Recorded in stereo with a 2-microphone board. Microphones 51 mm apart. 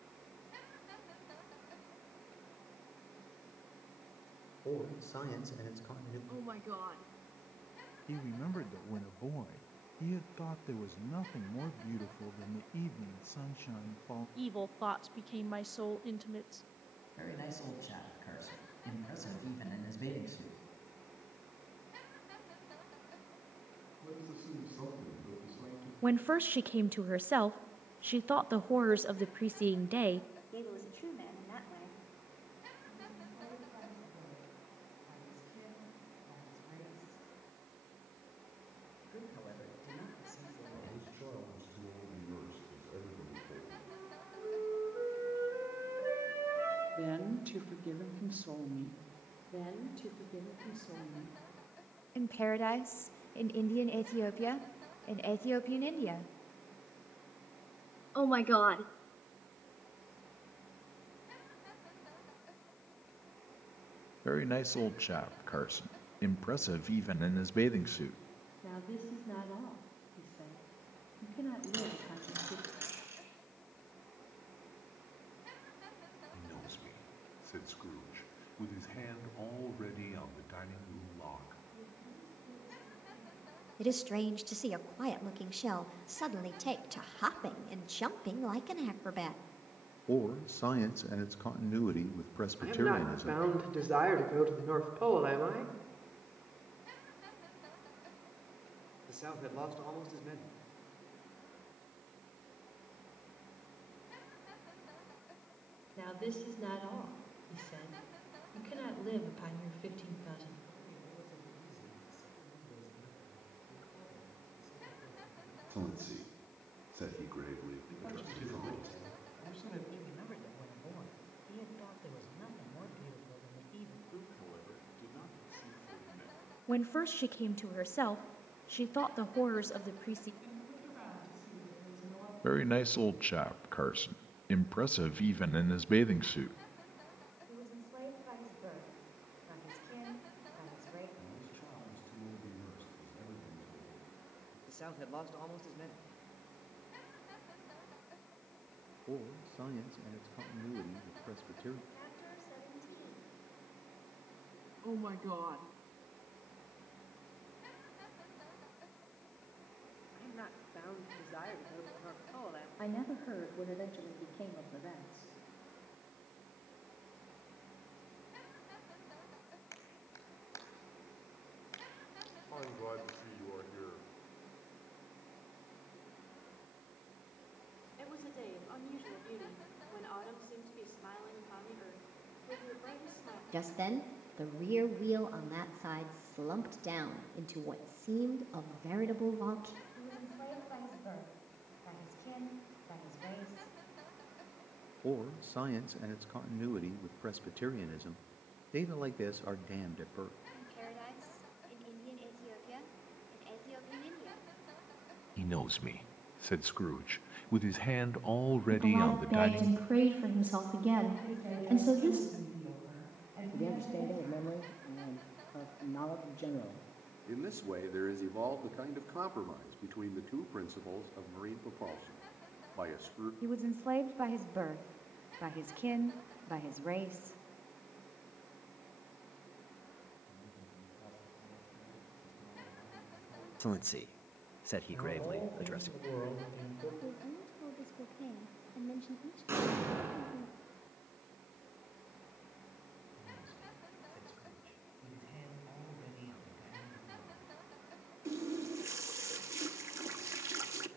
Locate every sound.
4.7 s a man speaking: 80° left, 3.5 m
6.3 s a woman speaking: 50° right (ahead or behind), 1.1 m
8.1 s a man speaking: 50° left (ahead or behind), 0.5 m
14.4 s a woman speaking: 5° right (ahead or behind), 0.6 m
17.2 s a man speaking: 80° left, 5.5 m
24.0 s a man speaking: 30° right (ahead or behind), 8.5 m
26.0 s a woman speaking: 40° right (ahead or behind), 0.7 m
30.5 s a woman speaking: 50° left (ahead or behind), 3 m
32.9 s a woman speaking: 85° right, 7.5 m
39.1 s a man speaking: 75° left (ahead or behind), 5 m
40.7 s a man speaking: 55° right (ahead or behind), 4 m
43.9 s a flute: 60° right (ahead or behind), 7.5 m
47.0 s a woman speaking: 35° right (ahead or behind), 1.9 m
49.5 s a woman speaking: 20° left (ahead or behind), 2 m
52.1 s a woman speaking: 50° left (ahead or behind), 1.1 m
58.1 s a woman speaking: 30° left (ahead or behind), 0.6 m
64.2 s a man speaking: 60° left (ahead or behind), 0.8 m
68.6 s a woman speaking: 40° left (ahead or behind), 2 m
71.6 s a dropped coin: 55° right (ahead or behind), 5 m
76.3 s a man speaking: 60° left (ahead or behind), 2.5 m
81.7 s a woman speaking: 70° right (ahead or behind), 7.5 m
83.8 s a woman speaking: 5° right (ahead or behind), 1.4 m
90.1 s a man speaking: 55° left (ahead or behind), 1.1 m
92.6 s a woman speaking: 25° right (ahead or behind), 3 m
99.1 s a man speaking: 20° right (ahead or behind), 3 m
106.0 s a woman speaking: 20° left (ahead or behind), 4.5 m
110.7 s a man speaking: 85° left, 8 m
115.7 s a man speaking: 55° right (ahead or behind), 2 m
117.9 s a man speaking: 15° left (ahead or behind), 7 m
119.9 s a man speaking: 30° left (ahead or behind), 3 m
124.1 s a man speaking: 45° left (ahead or behind), 3 m
126.7 s a woman speaking: 55° left (ahead or behind), 1.2 m
130.4 s a woman speaking: 10° right (ahead or behind), 8 m
132.4 s a man speaking: 30° left (ahead or behind), 0.7 m
137.5 s a woman speaking: 70° right (ahead or behind), 4.5 m
141.2 s a man speaking: 35° left (ahead or behind), 7 m
144.7 s a man speaking: 15° left (ahead or behind), 1.7 m
149.1 s a man speaking: 35° right (ahead or behind), 1.0 m
151.9 s a woman speaking: 80° left, 3.5 m
154.8 s a woman speaking: 75° right (ahead or behind), 0.9 m
160.2 s a woman speaking: 35° left (ahead or behind), 2.0 m
162.8 s a woman speaking: 35° left (ahead or behind), 1.9 m
169.7 s a clap: 85° left, 4 m
172.5 s a man speaking: 60° left (ahead or behind), 2.5 m
178.0 s a woman speaking: 30° left (ahead or behind), 3.5 m
183.5 s a woman speaking: 65° right (ahead or behind), 1.2 m
190.0 s a woman speaking: 80° left, 5 m
195.0 s a man speaking: 40° right (ahead or behind), 0.9 m
200.5 s a woman speaking: 5° left (ahead or behind), 2.5 m
205.4 s a man speaking: 25° left (ahead or behind), 0.5 m
208.7 s a woman speaking: 40° right (ahead or behind), 2 m
211.2 s a woman speaking: 55° right (ahead or behind), 6.5 m
213.5 s a man speaking: 75° left (ahead or behind), 1.5 m
217.3 s a man speaking: 65° right (ahead or behind), 1.7 m
223.4 s a woman speaking: 45° right (ahead or behind), 1.3 m
230.3 s a man speaking: 65° left (ahead or behind), 6.5 m
233.6 s a man speaking: 45° left (ahead or behind), 0.5 m
234.9 s a man speaking: 75° left (ahead or behind), 4 m
237.0 s a woman speaking: 25° left (ahead or behind), 1.3 m
239.5 s an explosion: 55° right (ahead or behind), 10 m
243.2 s a man speaking: 30° right (ahead or behind), 6 m
248.2 s a running tap: 75° right (ahead or behind), 0.9 m